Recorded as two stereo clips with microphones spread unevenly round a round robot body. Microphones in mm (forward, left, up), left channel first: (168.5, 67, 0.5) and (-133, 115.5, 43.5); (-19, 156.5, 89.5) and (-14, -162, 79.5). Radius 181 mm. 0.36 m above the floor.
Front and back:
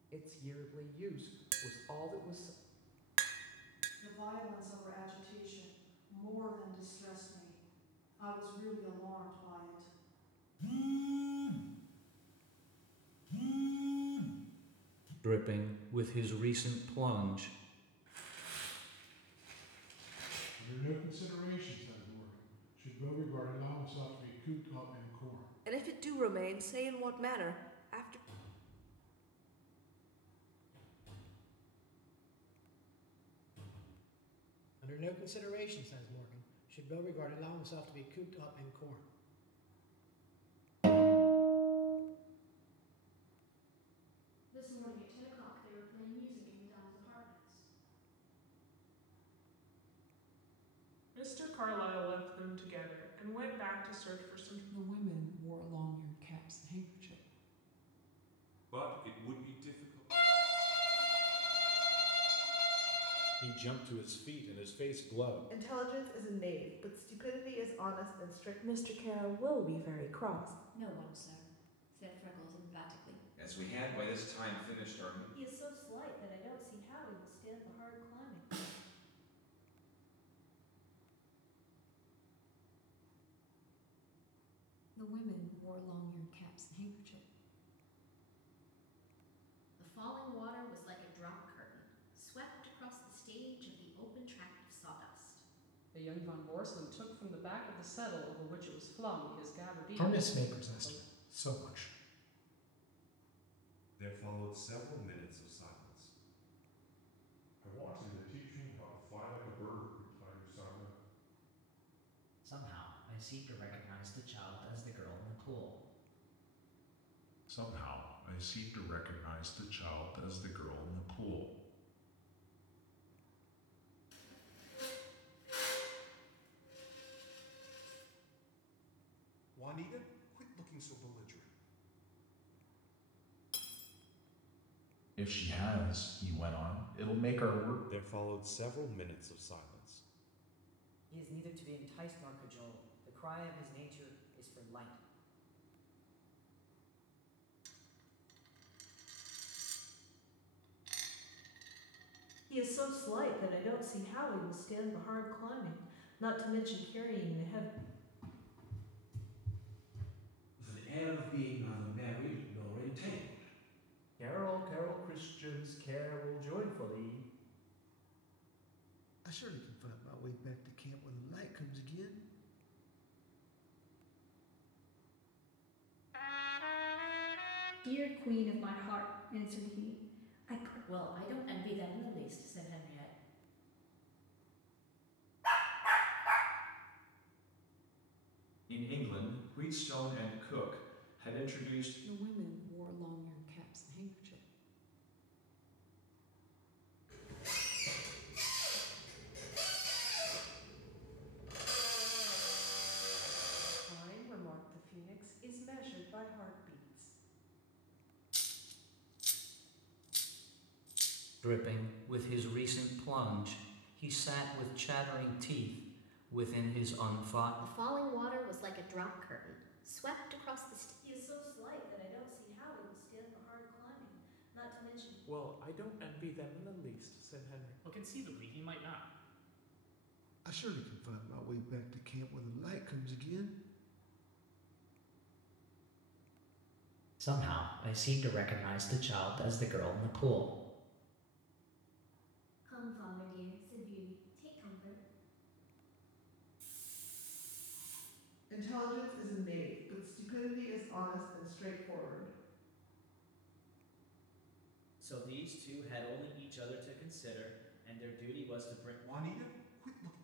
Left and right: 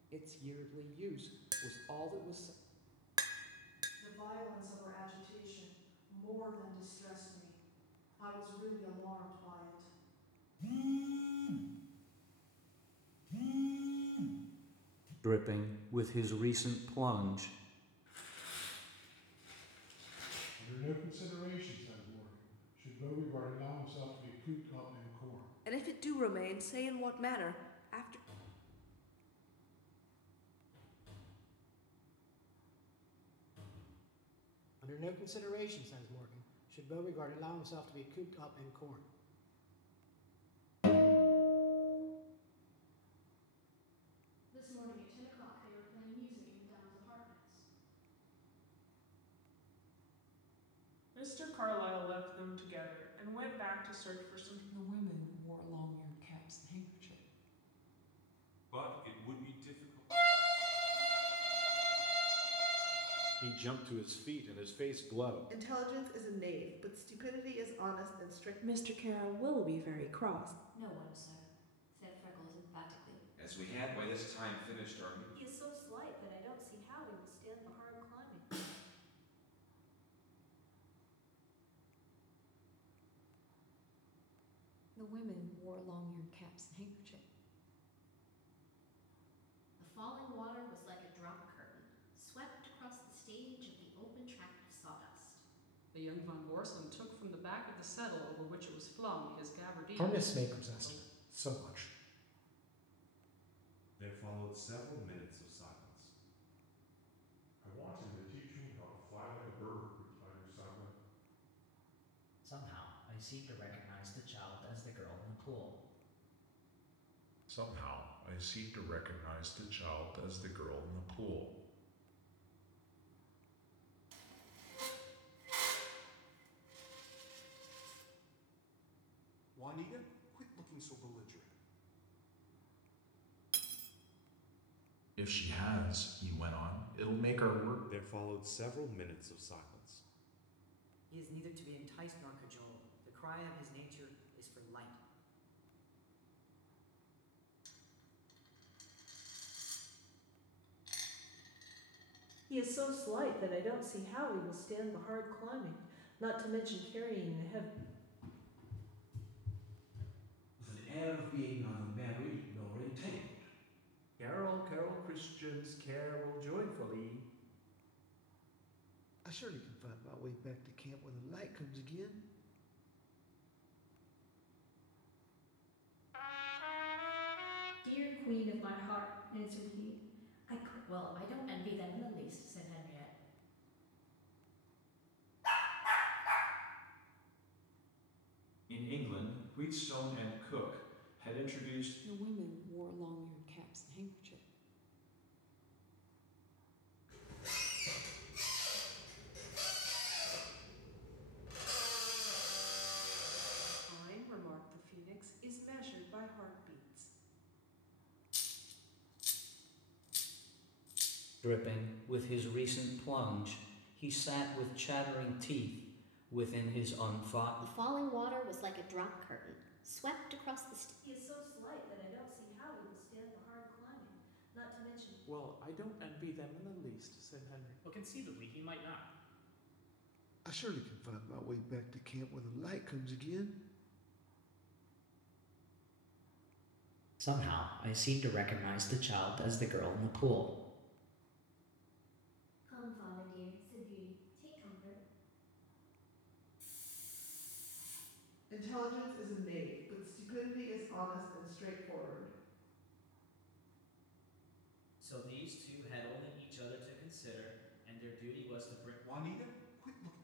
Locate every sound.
0.1 s a woman speaking: 90° right, 1.5 m
1.5 s tapping: 165° right, 0.6 m
4.0 s a woman speaking: 30° left, 7 m
10.6 s a phone buzzing: 30° left, 2.5 m
15.2 s a man speaking: 150° right, 0.9 m
18.1 s tearing paper: 140° left, 2.5 m
20.6 s a man speaking: 25° left, 2 m
25.7 s a woman speaking: 120° left, 0.9 m
28.3 s a cupboard door: 55° left, 7 m
34.8 s a man speaking: 15° left, 1.2 m
40.8 s a guitar: 105° left, 2 m
44.5 s a woman speaking: 35° left, 5 m
51.1 s a woman speaking: 165° right, 3 m
54.7 s a woman speaking: 105° left, 2.5 m
58.7 s a man speaking: 95° left, 4.5 m
60.1 s a violin: 10° left, 2.5 m
63.4 s a man speaking: 10° right, 1.2 m
65.5 s a woman speaking: 75° right, 1.5 m
68.6 s a woman speaking: 100° right, 0.9 m
70.7 s a woman speaking: 55° left, 4 m
73.4 s a man speaking: 40° left, 5.5 m
75.3 s a woman speaking: 70° right, 2 m
78.5 s a snare drum: 170° left, 4 m
85.0 s a woman speaking: straight ahead, 1.7 m
89.8 s a woman speaking: 40° left, 4.5 m
95.9 s a woman speaking: 105° right, 2 m
100.0 s a man speaking: 10° right, 1.4 m
104.0 s a man speaking: 20° left, 4.5 m
107.6 s a man speaking: 55° left, 6.5 m
112.4 s a man speaking: 160° left, 3 m
117.5 s a man speaking: 45° right, 1.5 m
124.1 s a squeak: 70° right, 1.4 m
129.6 s a man speaking: 20° left, 1.8 m
133.5 s cutlery clinking: 60° right, 0.5 m
135.2 s a man speaking: 90° right, 1.7 m
137.9 s a man speaking: 35° left, 1.0 m
141.1 s a man speaking: 110° right, 2.0 m
147.7 s a dropped coin: 170° left, 1.3 m
152.5 s a woman speaking: 10° right, 1.5 m
157.8 s a cupboard door: 80° left, 6.5 m
160.6 s a man speaking: 30° left, 5 m
164.2 s a man speaking: 70° right, 1.7 m
169.2 s a man speaking: 5° left, 1.2 m
176.1 s a trumpet: 50° left, 0.9 m
177.8 s a woman speaking: 80° left, 5.5 m
180.9 s a woman speaking: 45° left, 6 m
185.4 s a dog barking: 75° left, 5.5 m
188.7 s a man speaking: 40° left, 4 m
192.0 s a woman speaking: 145° right, 1.2 m
197.1 s a squeak: 45° left, 5 m
203.9 s a woman speaking: 90° right, 2 m
208.3 s a dropped coin: 75° left, 1.1 m
211.4 s a man speaking: 155° left, 1.7 m
217.6 s a woman speaking: 135° right, 1.2 m
221.0 s a woman speaking: 25° left, 6 m
225.3 s a woman speaking: 30° left, 1.4 m
227.8 s a man speaking: 150° left, 2.5 m
230.4 s a man speaking: straight behind, 1.1 m
237.2 s a man speaking: 125° right, 1.3 m
242.7 s a woman speaking: 25° left, 4.5 m
246.6 s a hiss: 150° left, 3 m
248.5 s a woman speaking: 40° left, 5.5 m
255.0 s a man speaking: 70° left, 4.5 m
259.0 s a man speaking: 125° left, 4 m